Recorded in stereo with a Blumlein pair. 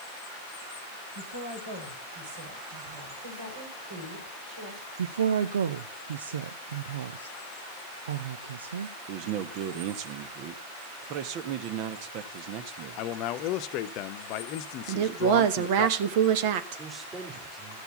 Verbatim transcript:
Before I go, he said, and paused. Is that it? Mm-hmm. Sure. Before I go, he said, and paused. I may kiss her? There was no good answering, Groot. But I certainly did not expect his next move. I will now illustrate them by instances. And it was a rash and foolish act. They're spenders,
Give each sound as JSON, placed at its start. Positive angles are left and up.
{"t": 1.1, "sound": "a woman speaking", "azimuth_deg": -70, "distance_m": 7.0}
{"t": 3.2, "sound": "a woman speaking", "azimuth_deg": -65, "distance_m": 6.0}
{"t": 5.0, "sound": "a woman speaking", "azimuth_deg": -65, "distance_m": 0.6}
{"t": 9.1, "sound": "a man speaking", "azimuth_deg": -40, "distance_m": 1.2}
{"t": 13.0, "sound": "a man speaking", "azimuth_deg": 40, "distance_m": 1.0}
{"t": 14.9, "sound": "a woman speaking", "azimuth_deg": -50, "distance_m": 1.4}
{"t": 16.8, "sound": "a man speaking", "azimuth_deg": -20, "distance_m": 3.5}